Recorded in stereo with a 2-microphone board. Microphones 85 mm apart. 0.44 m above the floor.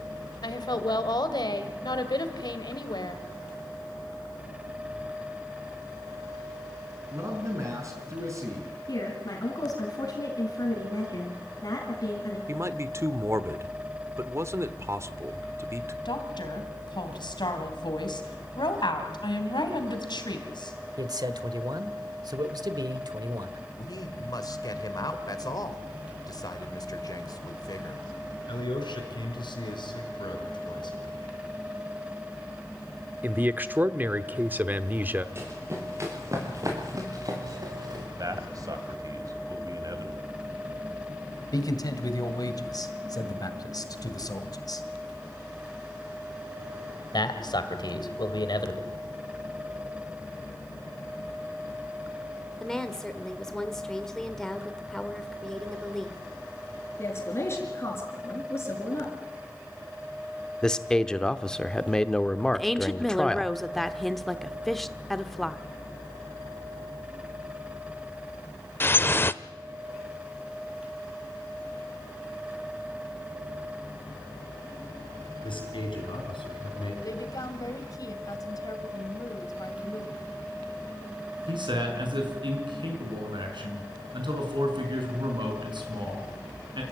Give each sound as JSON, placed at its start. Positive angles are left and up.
{"t": 0.4, "sound": "a woman speaking", "side_deg": 60, "distance_m": 2.0}
{"t": 7.1, "sound": "a man speaking", "side_deg": -40, "distance_m": 4.5}
{"t": 8.9, "sound": "a woman speaking", "side_deg": 50, "distance_m": 4.5}
{"t": 12.5, "sound": "a man speaking", "side_deg": -35, "distance_m": 1.1}
{"t": 16.1, "sound": "a woman speaking", "side_deg": 60, "distance_m": 3.5}
{"t": 21.0, "sound": "a man speaking", "side_deg": -55, "distance_m": 1.4}
{"t": 23.8, "sound": "a man speaking", "side_deg": 55, "distance_m": 2.0}
{"t": 28.5, "sound": "a man speaking", "side_deg": 65, "distance_m": 5.0}
{"t": 33.2, "sound": "a man speaking", "side_deg": -20, "distance_m": 0.8}
{"t": 35.4, "sound": "running footsteps", "side_deg": -30, "distance_m": 7.0}
{"t": 38.2, "sound": "a man speaking", "side_deg": -45, "distance_m": 2.5}
{"t": 41.5, "sound": "a man speaking", "side_deg": 50, "distance_m": 2.0}
{"t": 47.1, "sound": "a man speaking", "side_deg": 60, "distance_m": 2.5}
{"t": 52.6, "sound": "a woman speaking", "side_deg": 5, "distance_m": 1.5}
{"t": 57.0, "sound": "a woman speaking", "side_deg": 30, "distance_m": 5.5}
{"t": 60.6, "sound": "a man speaking", "side_deg": 10, "distance_m": 0.8}
{"t": 62.5, "sound": "a woman speaking", "side_deg": 5, "distance_m": 0.9}
{"t": 68.8, "sound": "dripping", "side_deg": 25, "distance_m": 0.6}
{"t": 75.4, "sound": "a man speaking", "side_deg": 80, "distance_m": 7.0}
{"t": 77.0, "sound": "a woman speaking", "side_deg": 50, "distance_m": 2.5}
{"t": 81.5, "sound": "a man speaking", "side_deg": -70, "distance_m": 5.5}